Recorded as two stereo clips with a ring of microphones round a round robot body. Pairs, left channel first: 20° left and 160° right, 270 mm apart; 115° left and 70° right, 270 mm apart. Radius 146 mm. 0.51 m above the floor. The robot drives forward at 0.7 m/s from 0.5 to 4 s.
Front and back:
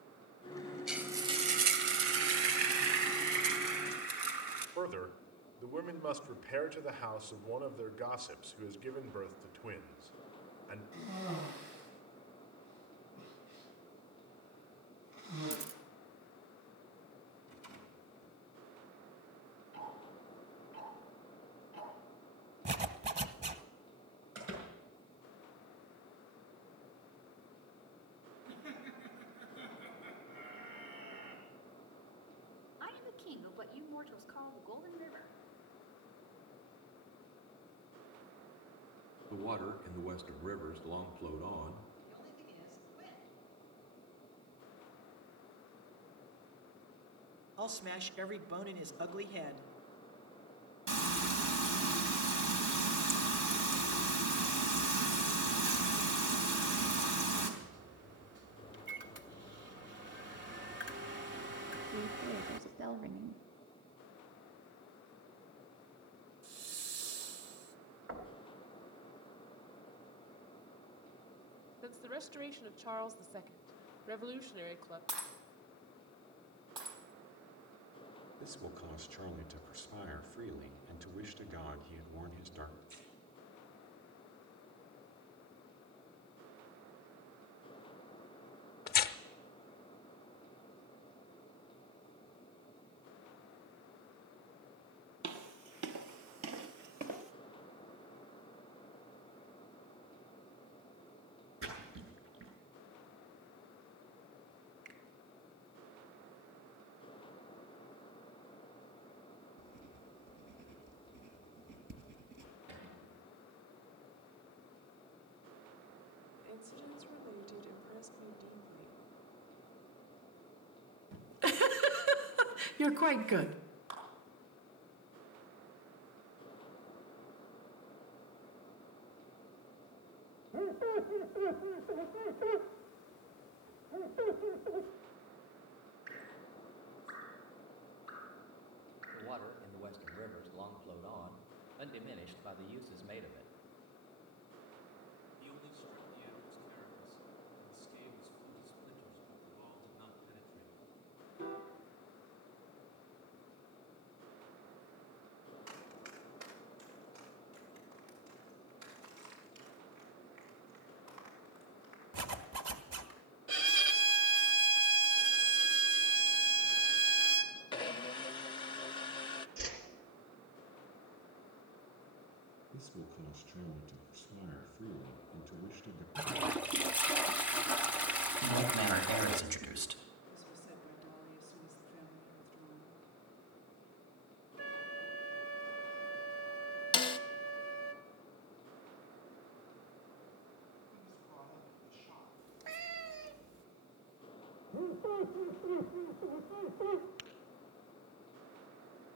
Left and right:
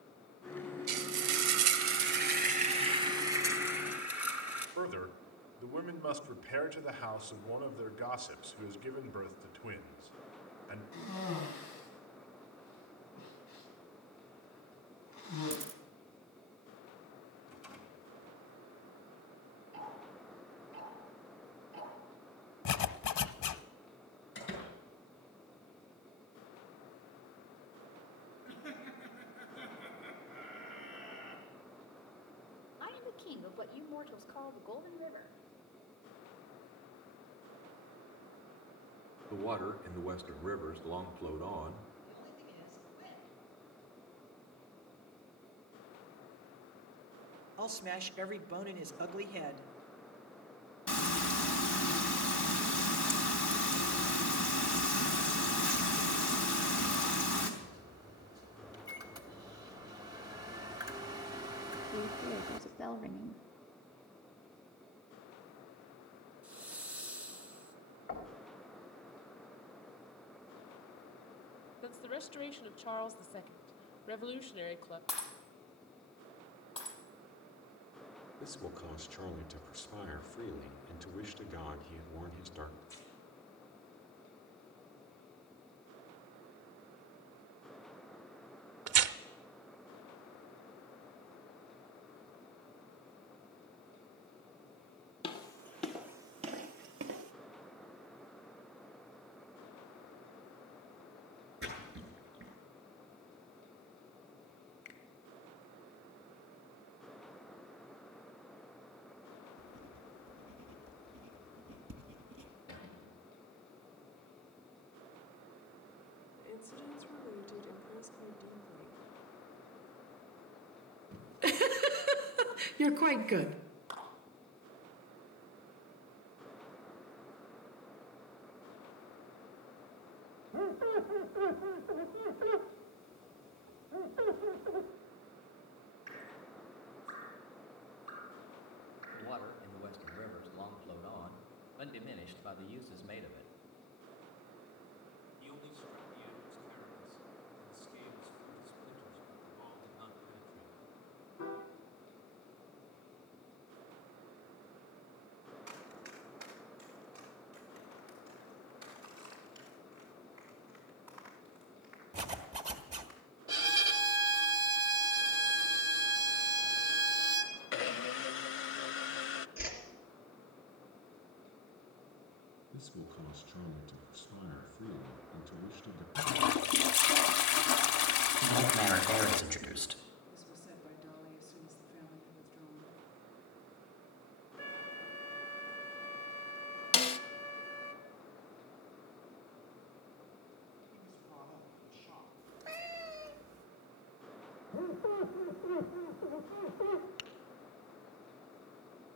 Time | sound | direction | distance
0.9 | frying | 70° right | 1.0 m
4.8 | a man speaking | 105° right | 1.5 m
10.9 | a cough | 165° left | 5 m
15.5 | a camera shutter | 135° right | 1.2 m
17.5 | a rattle | 155° right | 3.5 m
19.7 | ticking | 115° right | 5.5 m
22.6 | a zipper | 135° left | 0.8 m
24.4 | a door slam | 160° left | 5.5 m
28.4 | laughter | 160° right | 8.5 m
32.8 | a woman speaking | straight behind | 1.9 m
39.3 | a man speaking | 145° right | 1.5 m
42.0 | a woman speaking | straight behind | 7.5 m
47.6 | a man speaking | 120° right | 1.3 m
50.9 | frying | 165° right | 3 m
57.6 | a microwave | 140° right | 1.4 m
61.9 | a woman speaking | 160° right | 0.9 m
66.4 | a hiss | 155° right | 0.7 m
68.1 | knocking | 170° left | 3.5 m
71.8 | a woman speaking | 145° left | 0.8 m
75.1 | breaking glass | 160° right | 5 m
76.8 | breaking glass | straight behind | 6 m
78.4 | a man speaking | 160° right | 1.9 m
82.8 | tearing paper | 170° right | 4 m
88.9 | tearing paper | 35° right | 0.6 m
95.2 | footsteps | straight behind | 1.0 m
101.6 | a splash | 120° right | 8 m
104.8 | a finger snap | 160° left | 2 m
109.6 | writing | 110° right | 3.5 m
112.7 | a cupboard door | 175° right | 7 m
116.4 | a woman speaking | 165° right | 2 m
121.1 | a giggle | 120° right | 1.2 m
123.9 | a clap | 135° right | 5.5 m
130.5 | a squeak | 100° right | 1.1 m
136.1 | dripping | 130° right | 4.5 m
139.1 | a man speaking | 155° left | 1.5 m
145.4 | a man speaking | 140° right | 5 m
151.4 | a piano | 145° left | 5.5 m
155.7 | running footsteps | 120° right | 5 m
162.1 | a zipper | 130° right | 1.4 m
163.5 | a violin | 140° right | 1.8 m
167.7 | a blender | 90° left | 0.5 m
169.6 | a whoosh | 150° right | 3 m
172.7 | a man speaking | 145° left | 5 m
176.2 | a toilet flushing | 120° left | 0.5 m
178.4 | a man speaking | 165° right | 2.5 m
180.3 | a woman speaking | 150° right | 6 m
184.6 | a flute | 175° right | 1.6 m
186.9 | a snare drum | 70° left | 0.7 m
190.9 | a man speaking | 160° right | 4 m
192.4 | a cat meowing | 145° right | 1.2 m
194.7 | a squeak | 160° left | 1.1 m
197.2 | tapping | 140° left | 1.1 m